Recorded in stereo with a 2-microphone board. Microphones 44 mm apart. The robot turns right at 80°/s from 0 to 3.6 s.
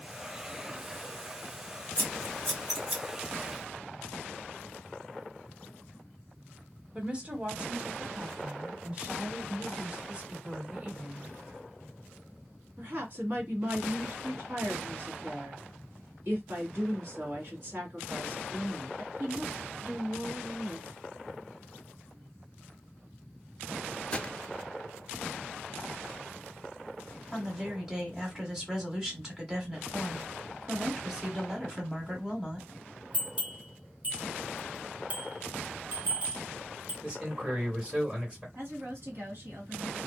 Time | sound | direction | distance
2.0 | scissors | 35° left (ahead or behind) | 2 m
7.0 | a woman speaking | 25° right (ahead or behind) | 1.1 m
12.8 | a woman speaking | 45° right (ahead or behind) | 2 m
19.0 | a woman speaking | 45° right (ahead or behind) | 1.9 m
24.1 | a gunshot | 25° left (ahead or behind) | 0.5 m
27.3 | a woman speaking | 10° right (ahead or behind) | 1.6 m
33.1 | a bell | 35° right (ahead or behind) | 1.8 m
37.0 | a man speaking | 20° right (ahead or behind) | 2 m
38.5 | a woman speaking | 60° right (ahead or behind) | 2.5 m